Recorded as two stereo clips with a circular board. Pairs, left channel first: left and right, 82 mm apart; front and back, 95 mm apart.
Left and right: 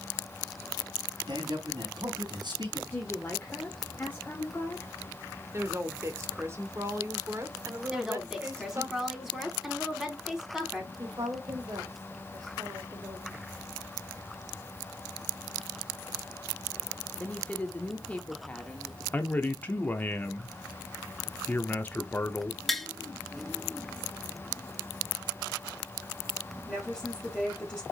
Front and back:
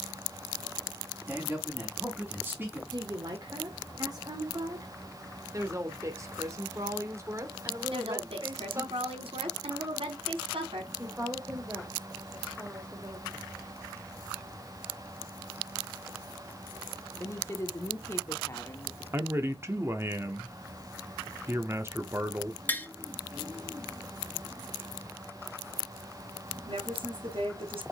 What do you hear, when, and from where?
1.3 s a man speaking: 110° right, 4 m
2.9 s a woman speaking: 150° left, 1.6 m
5.5 s a woman speaking: 135° right, 1.8 m
7.9 s a woman speaking: 175° right, 4.5 m
11.0 s a woman speaking: 115° right, 2.5 m
17.2 s a woman speaking: 25° left, 1.5 m
19.1 s a man speaking: 145° left, 1.0 m
22.7 s tapping: 5° left, 0.7 m
26.7 s a woman speaking: 170° right, 4 m